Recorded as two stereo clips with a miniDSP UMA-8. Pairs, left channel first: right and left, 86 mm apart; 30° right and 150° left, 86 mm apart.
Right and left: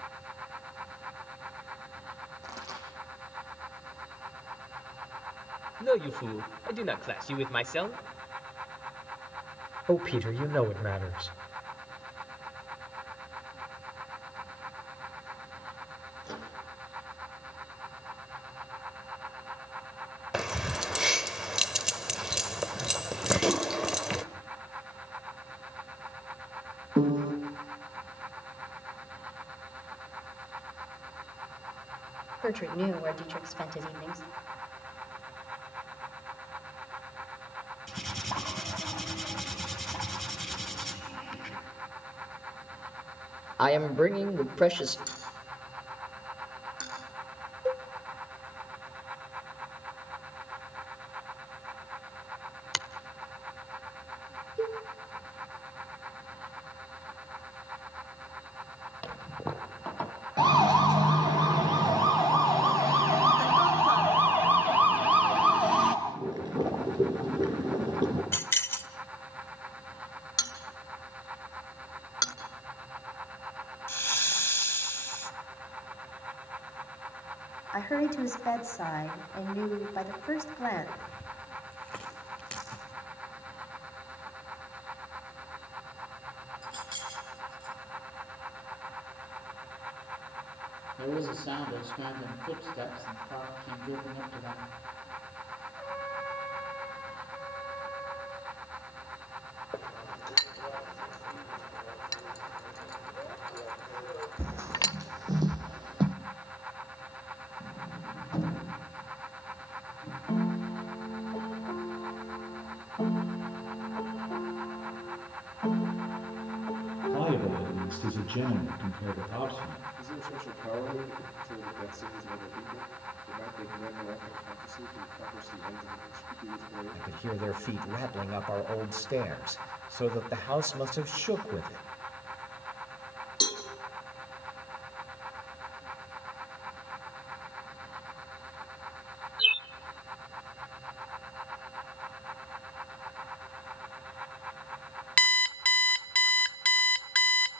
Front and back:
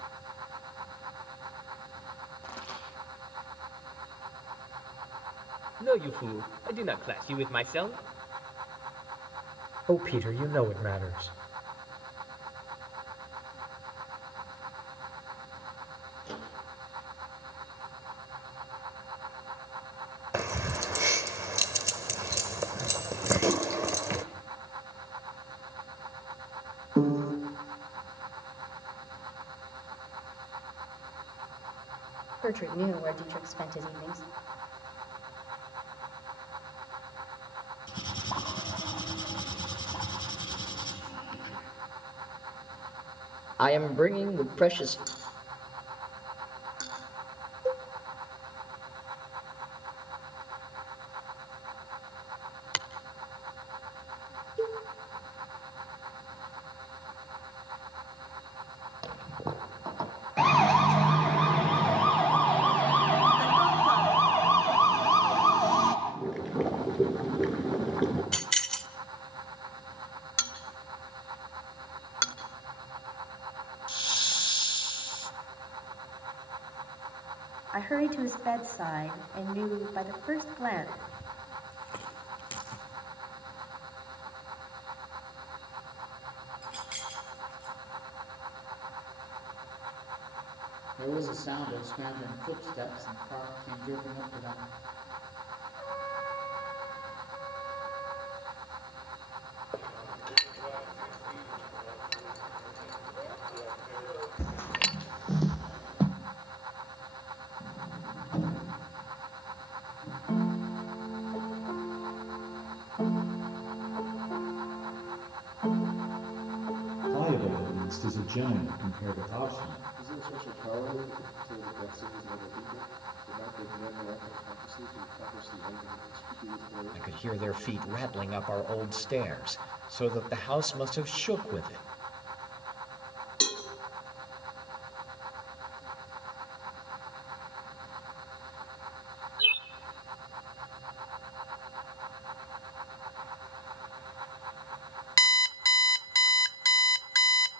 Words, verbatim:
No, you fool. I do not class you with myself. Oh, Peter, you know it matters. Gertrude knew where Dietrich spent his evenings. I am bringing the precious... I hurried to his bedside and knew by the first glance. There was a sound of scrambling footsteps, and Clark came dribbling up to them. Is a gentleman compared with obstinate. Isn't it such a cowardly to control the destinies of other people? It might make men more unconsciously to accomplish the ends of an unscrupulous way. I could hear their feet rattling up our old stairs, so that the house must have shook with it.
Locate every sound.
2.4 s a pop: 40° left, 6.5 m
5.8 s a man speaking: 165° right, 1.0 m
9.9 s a man speaking: 155° left, 1.0 m
16.2 s a microwave: 50° left, 7.5 m
20.3 s keys jangling: 170° left, 0.9 m
27.0 s a piano: 100° left, 1.4 m
32.4 s a woman speaking: 10° right, 1.7 m
37.9 s cutlery clinking: straight ahead, 4.5 m
43.6 s a man speaking: 20° left, 1.3 m
45.1 s a bell: 115° left, 6 m
47.6 s a cowbell: 150° left, 1.2 m
52.7 s a finger snap: straight ahead, 0.7 m
54.6 s a cowbell: 60° left, 3 m
59.0 s a toilet flushing: 165° right, 2.5 m
60.4 s a siren: 60° left, 5 m; by 66.0 s 10° left, 3.5 m
66.0 s boiling: 60° left, 4 m
68.3 s keys jangling: 105° right, 0.9 m
70.4 s a bell: 80° right, 2.0 m
73.9 s a hiss: 30° right, 0.8 m
77.7 s a woman speaking: 145° right, 2 m
81.0 s tearing paper: 10° right, 4 m
86.6 s keys jangling: 75° left, 6 m
91.0 s a man speaking: 105° left, 7.5 m
95.8 s a trumpet: 15° left, 4 m
99.7 s a clink: 100° right, 0.5 m
104.4 s footsteps: 25° left, 1.2 m; by 106.1 s 80° left, 1.1 m
107.6 s a sliding door: 55° right, 3 m
110.3 s a piano: 60° right, 2.5 m
117.1 s a man speaking: 100° left, 7.5 m
120.0 s a man speaking: 145° left, 7 m
126.9 s a man speaking: 50° left, 1.3 m
133.4 s a cowbell: 105° right, 1.9 m
139.4 s a bird: 160° left, 0.6 m
145.2 s an alarm clock: 25° right, 0.5 m